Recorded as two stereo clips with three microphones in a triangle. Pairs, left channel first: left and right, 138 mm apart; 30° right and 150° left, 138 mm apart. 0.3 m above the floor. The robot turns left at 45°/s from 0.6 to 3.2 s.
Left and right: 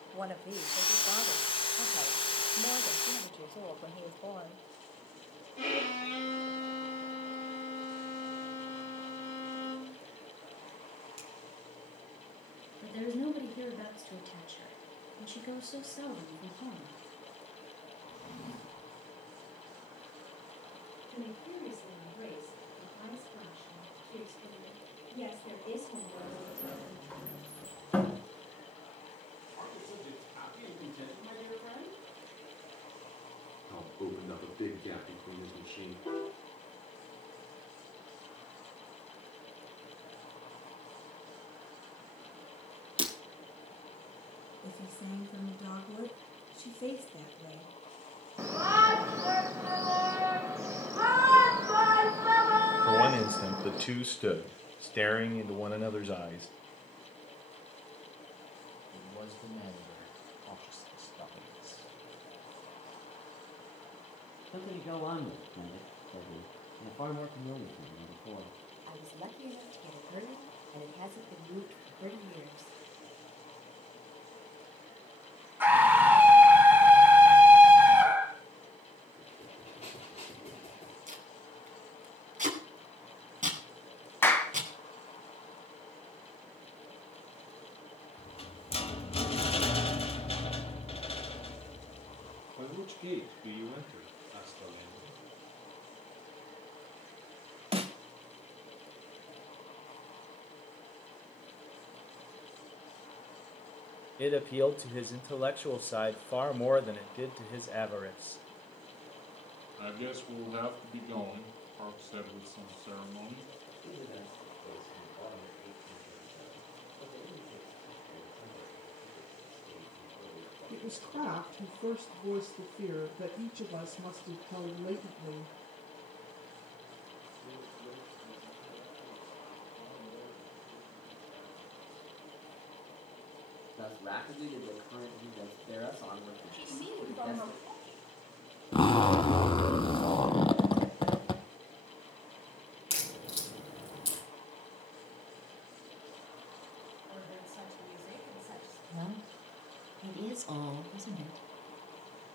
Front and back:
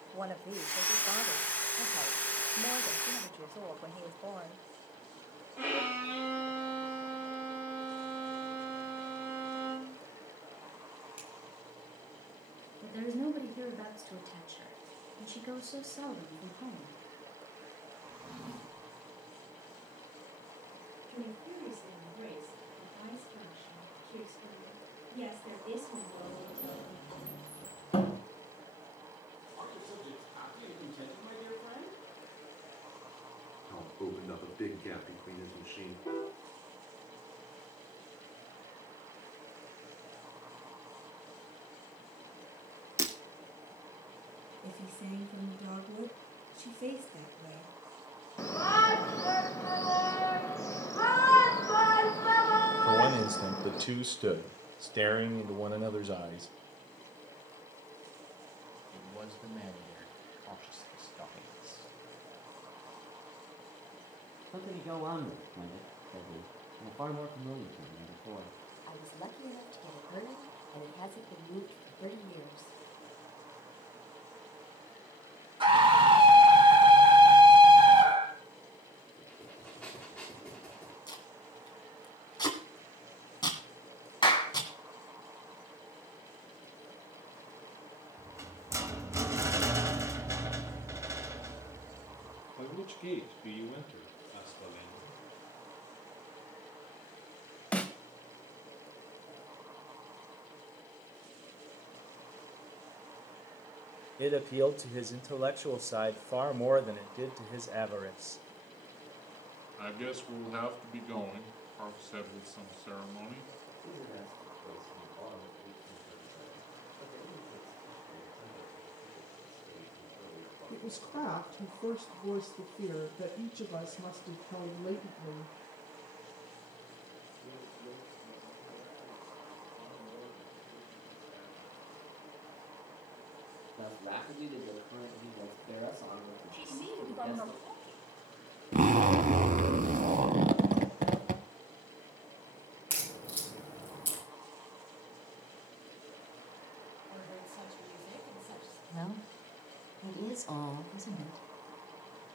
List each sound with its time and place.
0.1 s a woman speaking: 155° right, 1.1 m; by 4.6 s 90° left, 1.1 m
5.6 s a violin: 75° left, 8.5 m
11.2 s a finger snap: 130° right, 4 m
12.8 s a woman speaking: 85° left, 4.5 m
18.1 s a drawer: 70° left, 9 m
21.1 s a woman speaking: 120° left, 6 m
25.9 s a sliding door: 15° left, 3 m
29.6 s a man speaking: 95° left, 5.5 m
33.7 s a man speaking: 40° left, 5.5 m
36.0 s a piano: 35° left, 5 m
43.0 s breaking glass: 140° right, 1.6 m
44.6 s a woman speaking: 135° left, 3.5 m
48.4 s a shout: 55° right, 0.9 m
52.9 s a man speaking: 160° left, 1.4 m
58.9 s a man speaking: 70° left, 2 m
64.5 s a man speaking: 85° left, 2.0 m
68.9 s a woman speaking: 80° right, 2.5 m
75.6 s a scream: 165° right, 3 m
79.2 s breathing: 55° left, 7 m
81.1 s tape being pulled: 85° right, 2.5 m
84.2 s a clap: 20° left, 2 m
88.2 s a rattle: 90° left, 0.9 m
92.6 s a man speaking: 50° right, 4.5 m
97.7 s a snare drum: 110° right, 1.3 m
104.2 s a man speaking: 140° left, 0.9 m
109.8 s a man speaking: 125° right, 3 m
113.8 s a man speaking: 90° left, 8 m
120.7 s a woman speaking: 85° right, 4 m
127.4 s a man speaking: 100° left, 9.5 m
133.8 s a man speaking: 140° left, 4 m
136.5 s a woman speaking: 140° right, 7.5 m
138.7 s a zipper: 140° left, 0.7 m
142.9 s a crack: 45° left, 5 m
147.1 s a woman speaking: 160° right, 6.5 m
148.9 s a woman speaking: 95° right, 1.7 m